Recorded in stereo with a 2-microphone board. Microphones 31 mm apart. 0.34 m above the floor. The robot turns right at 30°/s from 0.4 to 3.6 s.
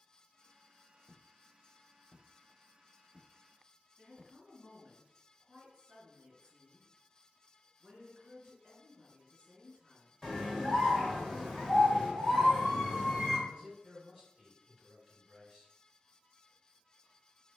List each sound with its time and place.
1.1 s footsteps: 30° right (ahead or behind), 0.6 m; by 4.3 s 10° right (ahead or behind), 1.6 m
4.0 s a woman speaking: 50° right (ahead or behind), 1.7 m
10.2 s a scream: 10° left (ahead or behind), 1.1 m
13.5 s a man speaking: 25° right (ahead or behind), 1.9 m